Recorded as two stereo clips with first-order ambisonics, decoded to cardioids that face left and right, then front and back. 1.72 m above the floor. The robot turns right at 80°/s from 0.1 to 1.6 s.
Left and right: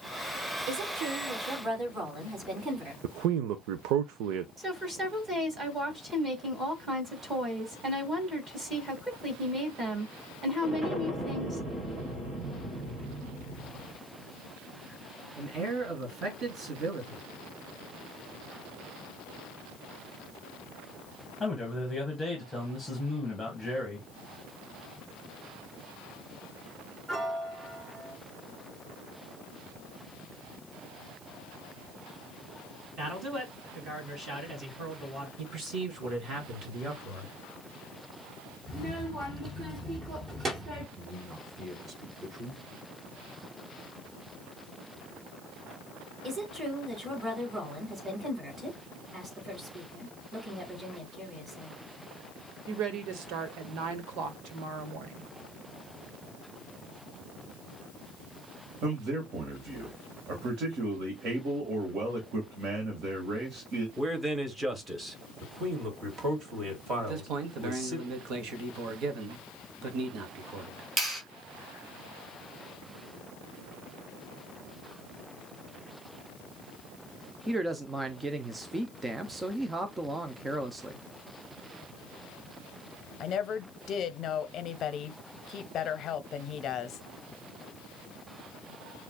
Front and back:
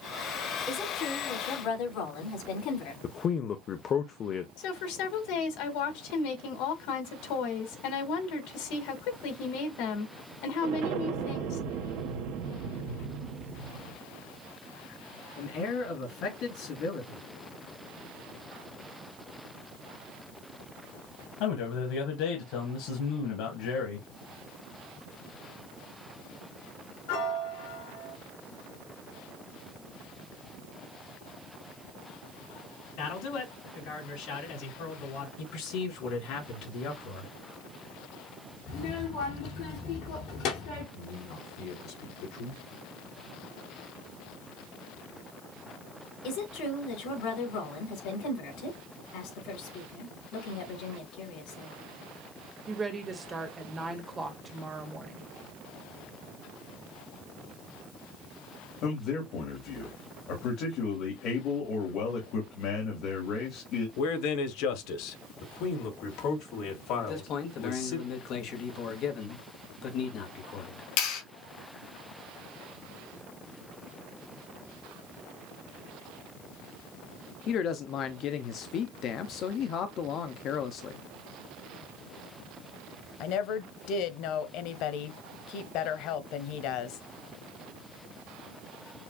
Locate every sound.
0.7 s a woman speaking: 105° right, 3 m; by 2.9 s 30° right, 3 m
3.0 s a man speaking: 60° right, 0.5 m
4.6 s a woman speaking: 15° right, 2 m
10.6 s an explosion: 165° right, 1.3 m
15.4 s a man speaking: 40° right, 3 m
21.4 s a man speaking: 5° left, 1.4 m
27.1 s a piano: 10° right, 4 m
33.0 s a man speaking: 30° right, 3.5 m
35.4 s a man speaking: 35° right, 3 m
38.7 s a child speaking: 30° right, 2.5 m
41.0 s a man speaking: 25° right, 3.5 m
46.2 s a woman speaking: 20° right, 4 m
52.7 s a woman speaking: 110° right, 1.3 m
58.8 s a man speaking: 40° right, 1.7 m
64.0 s a man speaking: 10° right, 1.3 m
65.4 s a man speaking: 35° right, 2.5 m
67.0 s a man speaking: 50° right, 1.2 m
71.0 s a clap: 25° right, 3 m
77.5 s a man speaking: 15° right, 0.5 m
83.2 s a woman speaking: 35° left, 0.8 m